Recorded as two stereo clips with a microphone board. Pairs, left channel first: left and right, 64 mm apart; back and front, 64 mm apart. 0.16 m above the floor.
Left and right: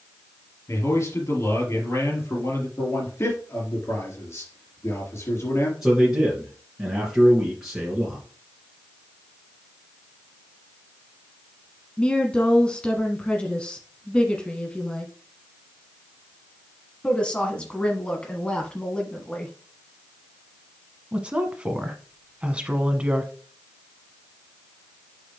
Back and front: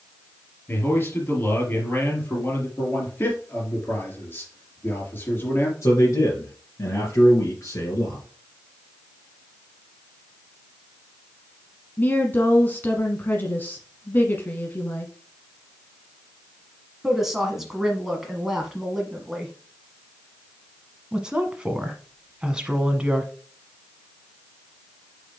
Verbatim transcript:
They hoisted the lug and ran for one of the, for one-fifth of the prizes the officers would have. So they did, and after a week sailed on. Mere dull, stubborn prejudice. Bigotry, if you like. Otis saw his grim look and laughed malignantly. What's that for? Asked Roland York.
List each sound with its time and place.
0.7 s a man speaking: 125° left, 4 m
2.8 s a man speaking: 130° left, 3.5 m
5.8 s a man speaking: 165° right, 2.5 m
12.0 s a woman speaking: 150° left, 1.2 m
17.0 s a woman speaking: 70° left, 1.2 m
21.1 s a woman speaking: 50° right, 1.0 m